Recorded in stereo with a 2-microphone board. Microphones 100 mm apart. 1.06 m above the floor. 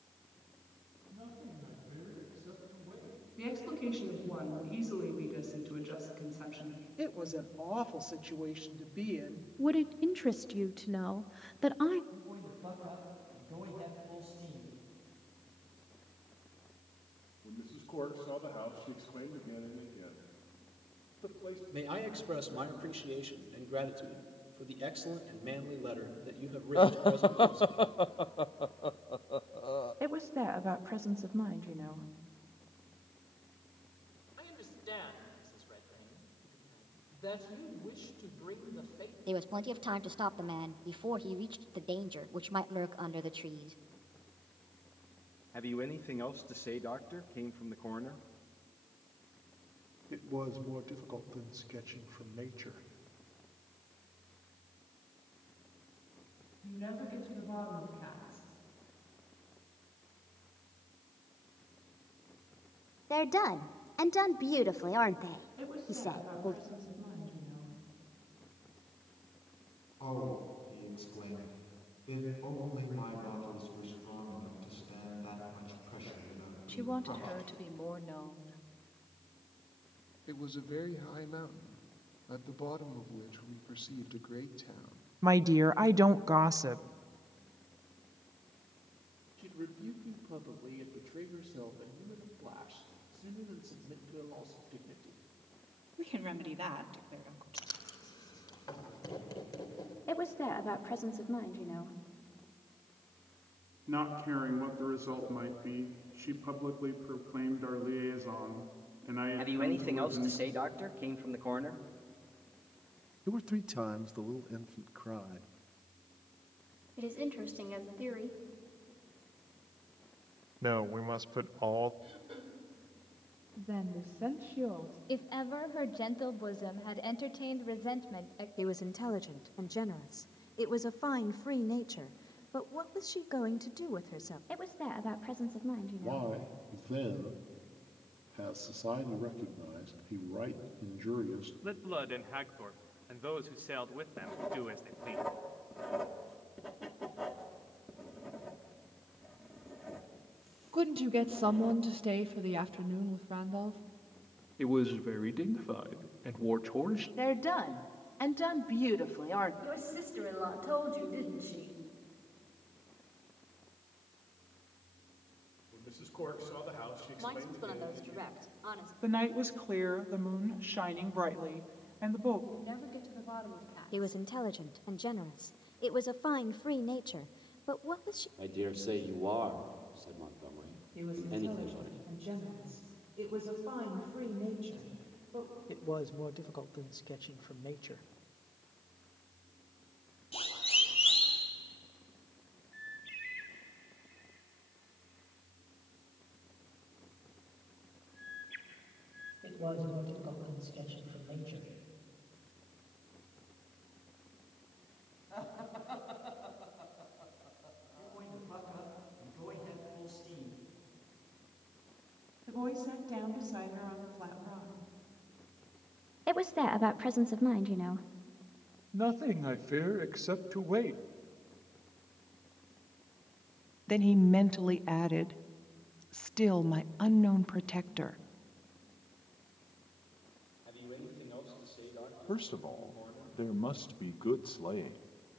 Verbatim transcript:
The explication of one would easily lead us into a just conception. It was an awful situation to be in. Would it interest you to know that I... We're going to buck up and go ahead full steam. When Missus Cork saw the house, she exclaimed again and again, "The place..." May I express my appreciation and gratitude for the excellent and manly letter that you have written to President Wilson. It was that about presence of mind, you know. I understand, Missus Redfern, that you wish to bring the fate... There was plenty of time to stop the man before he reached the danger which might lurk under the trees. Have you anything else to say, Doctor? Came from the coroner. It was more difficult than sketching from nature. You never get to the bottom of cats. They're done, and done beautifully, aren't they? It was he said. About presence of mind, you know. Oh, he exclaimed, if only my bowels were strong enough to stand that much pressure without... She wanted her to be more known. It was a very high mountain, at the bottom of which we perceived a great town. My dear, I don't gossip. She'd rebuke you publicly and betray herself and you in a flash, sooner than submit to a loss of dignity. We can remedy that, declared Uncle. It was there about presence of mind, you know. Not caring what the result might be, she publicly proclaimed our liaison, and I... Have you anything else to say, Doctor? Came from the coroner. Two or three times the little infant cried. It is interesting as a theory. No, we must put all... Then the sensual. If ever her gentle bosom had entertained resentment... He was intelligent and generous. It was a fine, free nature. But what was she going to do with herself? It was there about presence of mind, you know. Why, then, has society recognized a right injurious... Let Blood and Hagthorpe, and those who sailed with them, do as they please. Couldn't you get someone to stay for the afternoon with Randolph? It was very dignified, and wore torch. They're done, and done beautifully, aren't they? Your sister-in-law told you, didn't she? When Missus Cork saw the house, she explained... Mike's was one of those direct, honest. The night was clear, the moon shining brightly, and the boat... Never get to the bottom of cats. He was intelligent and generous. It was a fine, free nature. But what was she... I dare say you are, said Montgomery. He was intelligent and generous. It was a fine, free nature. But it was more difficult than sketching from nature. It was more difficult than sketching from nature. The boy sat down beside her on the flat rock. It was that about presence of mind, you know. Nothing, I fear, except to wait. Then he mentally added, still my unknown protector. Have you anything else to say, Doctor? First of all, there must be good slaying.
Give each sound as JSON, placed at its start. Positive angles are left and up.
{"t": 1.1, "sound": "a man speaking", "side_deg": -85, "distance_m": 8.5}
{"t": 3.4, "sound": "a woman speaking", "side_deg": 0, "distance_m": 9.5}
{"t": 7.0, "sound": "a woman speaking", "side_deg": -10, "distance_m": 1.9}
{"t": 9.6, "sound": "a woman speaking", "side_deg": 0, "distance_m": 0.6}
{"t": 12.1, "sound": "a man speaking", "side_deg": -75, "distance_m": 6.0}
{"t": 17.4, "sound": "a man speaking", "side_deg": 55, "distance_m": 2.5}
{"t": 21.7, "sound": "a man speaking", "side_deg": -80, "distance_m": 3.5}
{"t": 26.8, "sound": "laughter", "side_deg": 60, "distance_m": 0.5}
{"t": 30.0, "sound": "a woman speaking", "side_deg": -25, "distance_m": 1.3}
{"t": 34.4, "sound": "a woman speaking", "side_deg": 40, "distance_m": 4.0}
{"t": 39.3, "sound": "a woman speaking", "side_deg": -50, "distance_m": 0.9}
{"t": 45.5, "sound": "a man speaking", "side_deg": 25, "distance_m": 0.9}
{"t": 50.1, "sound": "a man speaking", "side_deg": -35, "distance_m": 2.0}
{"t": 56.6, "sound": "a woman speaking", "side_deg": 25, "distance_m": 8.5}
{"t": 63.1, "sound": "a woman speaking", "side_deg": 30, "distance_m": 0.6}
{"t": 65.6, "sound": "a woman speaking", "side_deg": -55, "distance_m": 8.0}
{"t": 70.0, "sound": "a man speaking", "side_deg": 60, "distance_m": 8.5}
{"t": 76.7, "sound": "a woman speaking", "side_deg": 15, "distance_m": 1.5}
{"t": 80.3, "sound": "a man speaking", "side_deg": 50, "distance_m": 1.4}
{"t": 85.2, "sound": "a woman speaking", "side_deg": -35, "distance_m": 0.6}
{"t": 89.4, "sound": "a woman speaking", "side_deg": -70, "distance_m": 2.5}
{"t": 96.0, "sound": "a woman speaking", "side_deg": -75, "distance_m": 1.7}
{"t": 97.5, "sound": "writing", "side_deg": 40, "distance_m": 3.5}
{"t": 100.1, "sound": "a woman speaking", "side_deg": 25, "distance_m": 2.5}
{"t": 103.9, "sound": "a man speaking", "side_deg": -40, "distance_m": 2.5}
{"t": 109.4, "sound": "a man speaking", "side_deg": -20, "distance_m": 1.9}
{"t": 113.3, "sound": "a man speaking", "side_deg": -10, "distance_m": 0.7}
{"t": 117.0, "sound": "a woman speaking", "side_deg": -15, "distance_m": 3.0}
{"t": 120.6, "sound": "a man speaking", "side_deg": -40, "distance_m": 0.6}
{"t": 122.0, "sound": "throat clearing", "side_deg": -65, "distance_m": 4.5}
{"t": 123.6, "sound": "a woman speaking", "side_deg": -25, "distance_m": 1.2}
{"t": 125.1, "sound": "a woman speaking", "side_deg": 45, "distance_m": 1.0}
{"t": 128.6, "sound": "a woman speaking", "side_deg": 35, "distance_m": 0.7}
{"t": 134.5, "sound": "a woman speaking", "side_deg": 15, "distance_m": 1.4}
{"t": 136.0, "sound": "a man speaking", "side_deg": -75, "distance_m": 1.9}
{"t": 141.6, "sound": "a man speaking", "side_deg": -15, "distance_m": 1.1}
{"t": 144.2, "sound": "writing", "side_deg": 0, "distance_m": 2.0}
{"t": 150.7, "sound": "a woman speaking", "side_deg": -65, "distance_m": 0.9}
{"t": 154.6, "sound": "a man speaking", "side_deg": 0, "distance_m": 1.1}
{"t": 157.2, "sound": "a woman speaking", "side_deg": 25, "distance_m": 1.7}
{"t": 159.6, "sound": "a woman speaking", "side_deg": -20, "distance_m": 5.0}
{"t": 165.7, "sound": "a man speaking", "side_deg": 30, "distance_m": 4.5}
{"t": 167.2, "sound": "a woman speaking", "side_deg": -45, "distance_m": 2.0}
{"t": 169.0, "sound": "a woman speaking", "side_deg": -20, "distance_m": 1.4}
{"t": 172.5, "sound": "a woman speaking", "side_deg": 40, "distance_m": 2.5}
{"t": 173.9, "sound": "a woman speaking", "side_deg": 45, "distance_m": 0.5}
{"t": 178.4, "sound": "a man speaking", "side_deg": -55, "distance_m": 3.0}
{"t": 180.9, "sound": "a woman speaking", "side_deg": -85, "distance_m": 5.0}
{"t": 185.7, "sound": "a man speaking", "side_deg": 45, "distance_m": 1.1}
{"t": 190.3, "sound": "a siren", "side_deg": 65, "distance_m": 9.5}
{"t": 192.7, "sound": "a bird", "side_deg": 5, "distance_m": 3.0}
{"t": 199.4, "sound": "a man speaking", "side_deg": -75, "distance_m": 5.5}
{"t": 205.3, "sound": "laughter", "side_deg": 0, "distance_m": 7.0}
{"t": 208.0, "sound": "a man speaking", "side_deg": 0, "distance_m": 8.5}
{"t": 212.5, "sound": "a woman speaking", "side_deg": -40, "distance_m": 5.5}
{"t": 216.3, "sound": "a woman speaking", "side_deg": -10, "distance_m": 1.0}
{"t": 218.9, "sound": "a man speaking", "side_deg": -30, "distance_m": 1.1}
{"t": 223.9, "sound": "a woman speaking", "side_deg": 10, "distance_m": 0.5}
{"t": 230.7, "sound": "a man speaking", "side_deg": 60, "distance_m": 4.0}
{"t": 232.3, "sound": "a man speaking", "side_deg": 60, "distance_m": 1.0}